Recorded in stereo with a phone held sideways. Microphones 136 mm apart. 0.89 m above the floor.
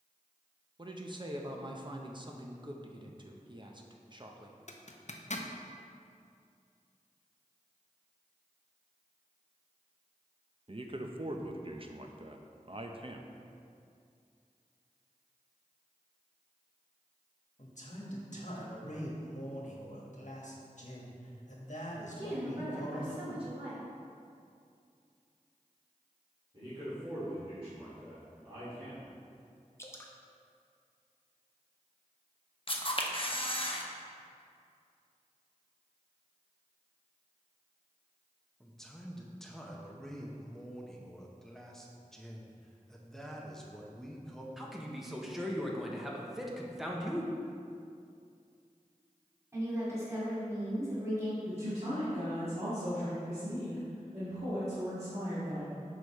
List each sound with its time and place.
0.8 s a woman speaking: 35° right (ahead or behind), 0.6 m
4.7 s a zipper: 60° left (ahead or behind), 0.5 m
10.7 s a man speaking: 40° right (ahead or behind), 0.5 m
17.6 s a man speaking: 60° left (ahead or behind), 1.2 m
22.1 s a woman speaking: 40° right (ahead or behind), 1.3 m
26.5 s a man speaking: 35° right (ahead or behind), 2 m
29.8 s dripping: 20° left (ahead or behind), 0.6 m
32.7 s a camera shutter: 40° left (ahead or behind), 0.6 m
38.6 s a man speaking: 5° left (ahead or behind), 0.8 m
44.6 s a man speaking: centre (ahead or behind), 0.7 m
49.5 s a woman speaking: 20° right (ahead or behind), 1.9 m
51.4 s a woman speaking: 50° right (ahead or behind), 1.6 m